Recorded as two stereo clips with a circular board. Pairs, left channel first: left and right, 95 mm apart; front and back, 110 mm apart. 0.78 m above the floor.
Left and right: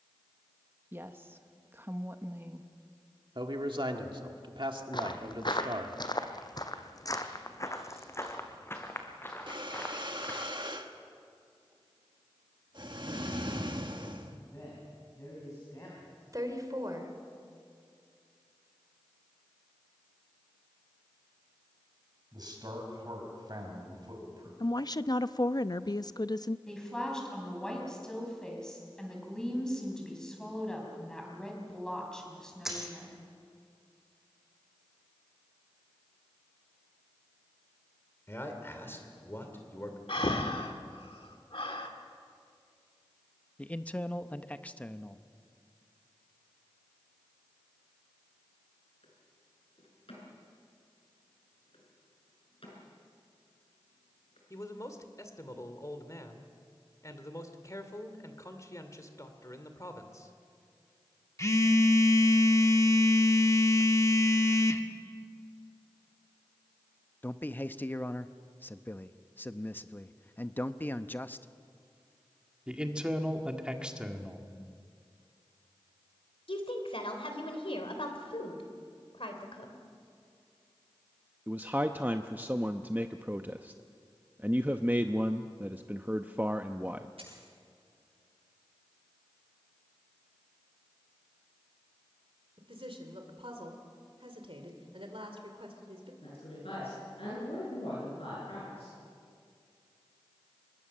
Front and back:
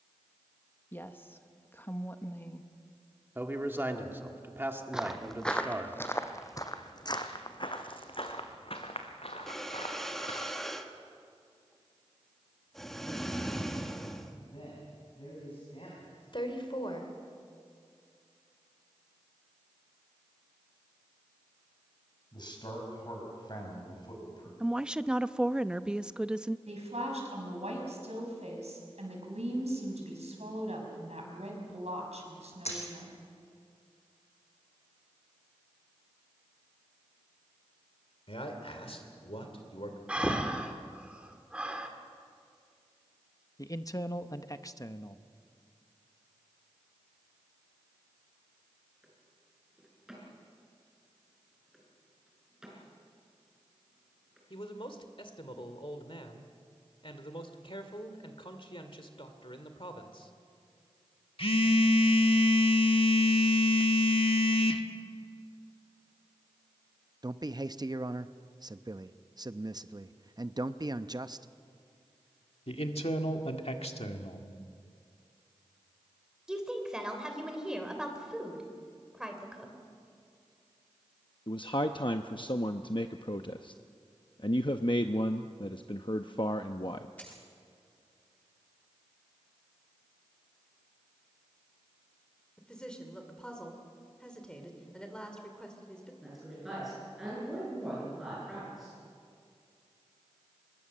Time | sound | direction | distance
0.9 | a woman speaking | 50° right | 1.1 m
3.4 | a man speaking | 110° right | 1.8 m
4.9 | footsteps | 100° left | 1.3 m
9.5 | breathing | 85° right | 1.3 m
14.5 | a man speaking | 35° left | 5.5 m
16.3 | a woman speaking | 40° right | 3 m
22.3 | a man speaking | 45° right | 5 m
24.6 | a woman speaking | 100° left | 0.5 m
26.7 | a woman speaking | 175° left | 5 m
32.6 | a dropped coin | 5° right | 3.5 m
38.3 | a man speaking | 25° left | 2.5 m
40.1 | breathing | 100° left | 1.6 m
43.6 | a man speaking | 25° left | 0.7 m
49.0 | a drawer | 95° left | 5 m
54.5 | a man speaking | 35° left | 2.0 m
61.4 | a phone buzzing | 35° left | 1.1 m
67.2 | a man speaking | 150° left | 0.6 m
72.7 | a man speaking | 10° right | 1.8 m
76.5 | a woman speaking | 95° left | 3 m
81.5 | a man speaking | 25° right | 0.6 m
87.2 | a dropped coin | 75° right | 10 m
92.6 | a woman speaking | 80° right | 2.5 m
96.2 | a woman speaking | 90° left | 9 m